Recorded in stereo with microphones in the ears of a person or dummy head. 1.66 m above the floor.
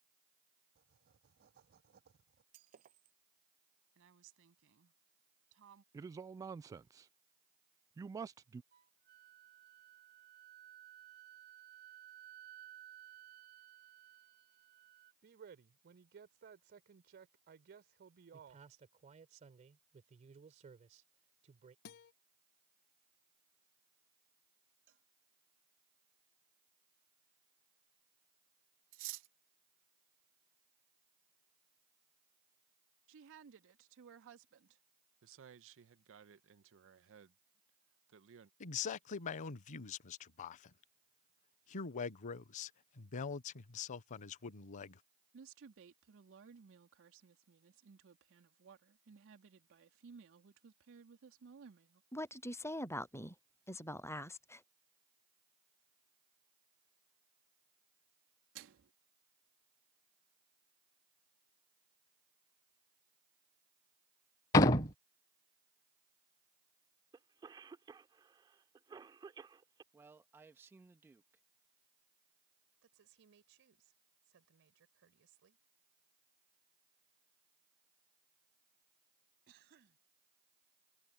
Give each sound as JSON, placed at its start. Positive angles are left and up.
{"t": 0.8, "sound": "writing", "side_deg": -60}
{"t": 2.5, "sound": "breaking glass", "side_deg": -50}
{"t": 4.0, "sound": "a woman speaking", "side_deg": -85}
{"t": 5.9, "sound": "a man speaking", "side_deg": -20}
{"t": 8.7, "sound": "a flute", "side_deg": -55}
{"t": 15.2, "sound": "a man speaking", "side_deg": -60}
{"t": 18.3, "sound": "a man speaking", "side_deg": -40}
{"t": 21.9, "sound": "a guitar", "side_deg": 50}
{"t": 24.9, "sound": "a cowbell", "side_deg": -75}
{"t": 28.9, "sound": "cutlery clinking", "side_deg": -60}
{"t": 33.1, "sound": "a woman speaking", "side_deg": -85}
{"t": 35.2, "sound": "a man speaking", "side_deg": -80}
{"t": 38.6, "sound": "a man speaking", "side_deg": 45}
{"t": 45.3, "sound": "a woman speaking", "side_deg": -80}
{"t": 52.1, "sound": "a woman speaking", "side_deg": 15}
{"t": 58.5, "sound": "a microwave", "side_deg": -85}
{"t": 64.5, "sound": "a door slam", "side_deg": 15}
{"t": 67.1, "sound": "a cough", "side_deg": -25}
{"t": 69.9, "sound": "a man speaking", "side_deg": -15}
{"t": 72.8, "sound": "a woman speaking", "side_deg": -85}
{"t": 79.5, "sound": "a cough", "side_deg": -60}